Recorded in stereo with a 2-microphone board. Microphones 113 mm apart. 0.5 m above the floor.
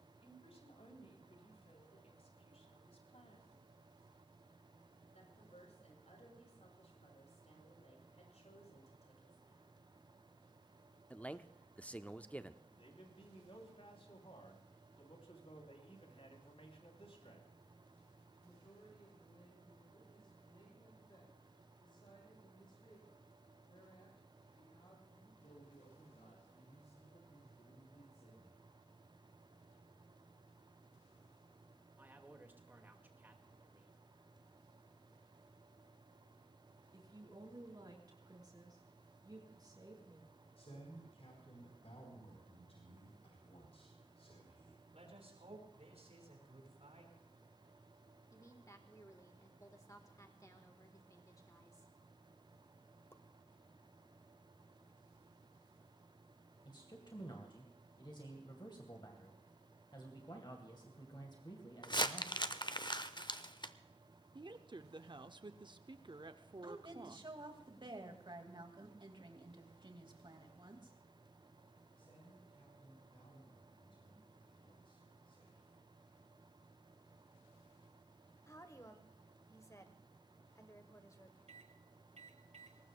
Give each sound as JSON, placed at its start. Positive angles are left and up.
{"t": 0.2, "sound": "a woman speaking", "side_deg": 65, "distance_m": 4.0}
{"t": 5.1, "sound": "a woman speaking", "side_deg": 70, "distance_m": 6.5}
{"t": 11.1, "sound": "a man speaking", "side_deg": 15, "distance_m": 0.7}
{"t": 12.7, "sound": "a man speaking", "side_deg": 60, "distance_m": 4.0}
{"t": 18.4, "sound": "a woman speaking", "side_deg": 45, "distance_m": 9.5}
{"t": 25.1, "sound": "a man speaking", "side_deg": 85, "distance_m": 8.5}
{"t": 32.0, "sound": "a man speaking", "side_deg": -15, "distance_m": 2.5}
{"t": 36.9, "sound": "a woman speaking", "side_deg": -35, "distance_m": 5.0}
{"t": 40.6, "sound": "a man speaking", "side_deg": 60, "distance_m": 5.0}
{"t": 44.9, "sound": "a man speaking", "side_deg": -65, "distance_m": 5.5}
{"t": 48.3, "sound": "a woman speaking", "side_deg": 30, "distance_m": 1.7}
{"t": 53.1, "sound": "a pop", "side_deg": 20, "distance_m": 1.3}
{"t": 56.6, "sound": "a man speaking", "side_deg": 40, "distance_m": 2.5}
{"t": 61.8, "sound": "crumpling", "side_deg": 40, "distance_m": 0.8}
{"t": 64.3, "sound": "a woman speaking", "side_deg": -45, "distance_m": 0.9}
{"t": 66.6, "sound": "a woman speaking", "side_deg": -45, "distance_m": 3.0}
{"t": 72.0, "sound": "a man speaking", "side_deg": 50, "distance_m": 7.0}
{"t": 78.5, "sound": "a woman speaking", "side_deg": 25, "distance_m": 1.7}
{"t": 81.5, "sound": "a microwave", "side_deg": -75, "distance_m": 1.7}